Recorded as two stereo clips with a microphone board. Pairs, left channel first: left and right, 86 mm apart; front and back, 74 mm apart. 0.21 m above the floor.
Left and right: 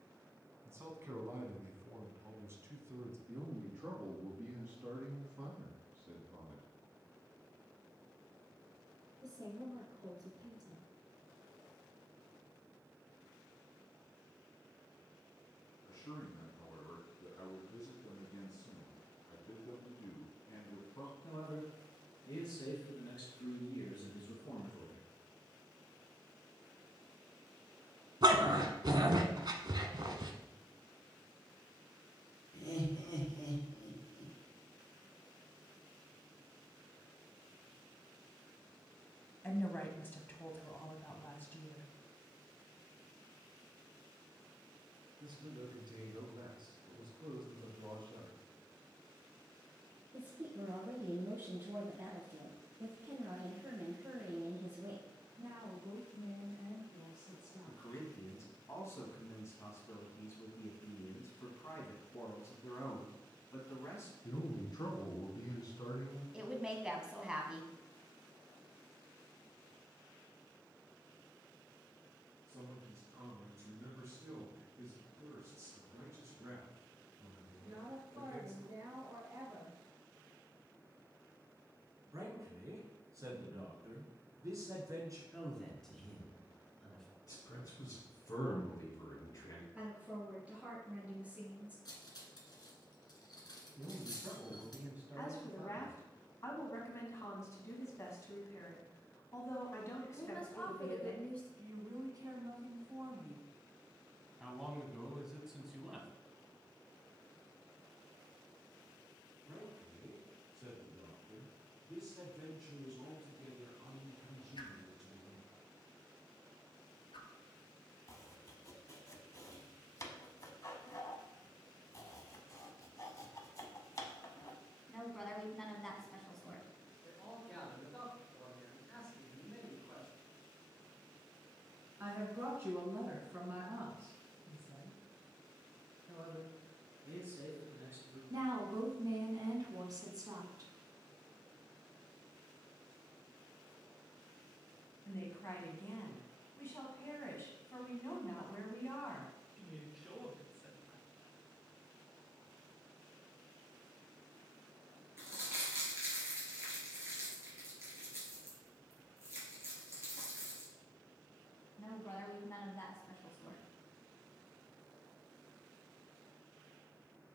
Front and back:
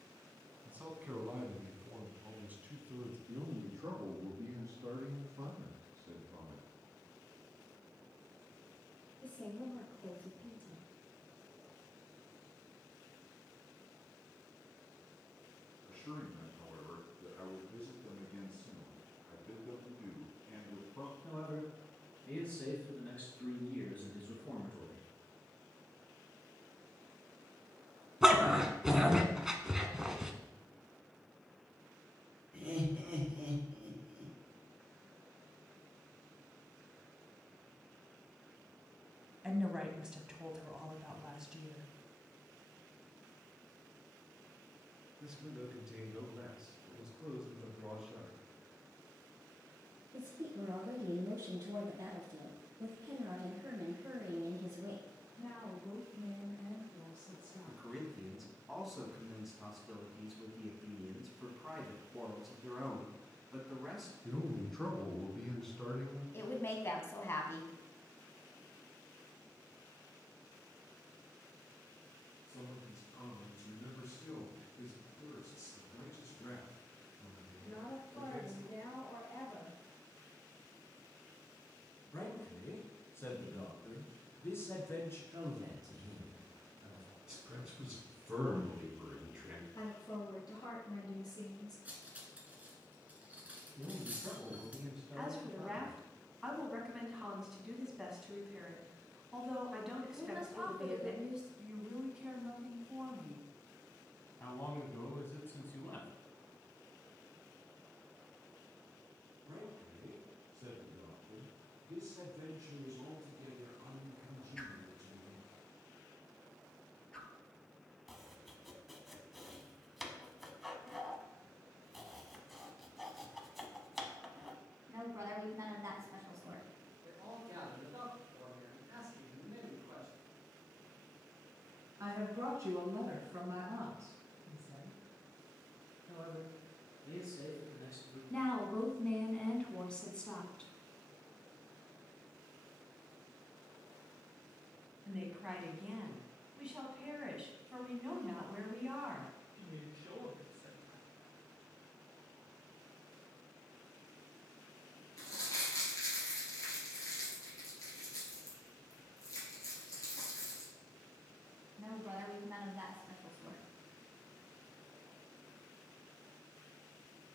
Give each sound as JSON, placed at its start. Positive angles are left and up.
{"t": 0.7, "sound": "a man speaking", "azimuth_deg": -125, "distance_m": 1.2}
{"t": 3.3, "sound": "a man speaking", "azimuth_deg": -140, "distance_m": 3.5}
{"t": 9.2, "sound": "a woman speaking", "azimuth_deg": -65, "distance_m": 2.0}
{"t": 15.8, "sound": "a man speaking", "azimuth_deg": 70, "distance_m": 1.8}
{"t": 21.2, "sound": "a man speaking", "azimuth_deg": 70, "distance_m": 2.5}
{"t": 28.2, "sound": "a dog barking", "azimuth_deg": -95, "distance_m": 0.7}
{"t": 32.5, "sound": "laughter", "azimuth_deg": 115, "distance_m": 3.0}
{"t": 39.4, "sound": "a woman speaking", "azimuth_deg": 115, "distance_m": 1.0}
{"t": 45.2, "sound": "a man speaking", "azimuth_deg": -100, "distance_m": 2.0}
{"t": 50.1, "sound": "a woman speaking", "azimuth_deg": -130, "distance_m": 3.0}
{"t": 55.4, "sound": "a woman speaking", "azimuth_deg": -70, "distance_m": 2.5}
{"t": 57.7, "sound": "a man speaking", "azimuth_deg": 95, "distance_m": 1.9}
{"t": 64.2, "sound": "a man speaking", "azimuth_deg": 85, "distance_m": 1.9}
{"t": 66.3, "sound": "a woman speaking", "azimuth_deg": -20, "distance_m": 1.3}
{"t": 72.5, "sound": "a man speaking", "azimuth_deg": -45, "distance_m": 3.0}
{"t": 77.6, "sound": "a woman speaking", "azimuth_deg": -45, "distance_m": 3.0}
{"t": 82.1, "sound": "a man speaking", "azimuth_deg": -50, "distance_m": 2.5}
{"t": 85.3, "sound": "a man speaking", "azimuth_deg": 180, "distance_m": 2.5}
{"t": 87.3, "sound": "a man speaking", "azimuth_deg": 105, "distance_m": 2.0}
{"t": 89.8, "sound": "a woman speaking", "azimuth_deg": -20, "distance_m": 3.5}
{"t": 91.8, "sound": "cutlery clinking", "azimuth_deg": 115, "distance_m": 1.4}
{"t": 93.8, "sound": "a man speaking", "azimuth_deg": -115, "distance_m": 1.4}
{"t": 95.1, "sound": "a woman speaking", "azimuth_deg": 105, "distance_m": 1.9}
{"t": 100.1, "sound": "a woman speaking", "azimuth_deg": 130, "distance_m": 1.0}
{"t": 101.6, "sound": "a woman speaking", "azimuth_deg": -105, "distance_m": 1.8}
{"t": 104.4, "sound": "a man speaking", "azimuth_deg": -15, "distance_m": 1.3}
{"t": 109.5, "sound": "a man speaking", "azimuth_deg": -170, "distance_m": 2.5}
{"t": 114.6, "sound": "a whoosh", "azimuth_deg": 80, "distance_m": 0.9}
{"t": 118.1, "sound": "chopping", "azimuth_deg": 95, "distance_m": 0.9}
{"t": 124.9, "sound": "a woman speaking", "azimuth_deg": 175, "distance_m": 1.7}
{"t": 127.0, "sound": "a man speaking", "azimuth_deg": 170, "distance_m": 2.5}
{"t": 132.0, "sound": "a woman speaking", "azimuth_deg": -145, "distance_m": 2.5}
{"t": 136.1, "sound": "a man speaking", "azimuth_deg": -35, "distance_m": 2.5}
{"t": 138.3, "sound": "a woman speaking", "azimuth_deg": -70, "distance_m": 1.7}
{"t": 145.1, "sound": "a woman speaking", "azimuth_deg": 115, "distance_m": 1.8}
{"t": 149.6, "sound": "a woman speaking", "azimuth_deg": -175, "distance_m": 2.5}
{"t": 155.2, "sound": "crumpling", "azimuth_deg": -35, "distance_m": 3.0}
{"t": 161.8, "sound": "a woman speaking", "azimuth_deg": 130, "distance_m": 2.0}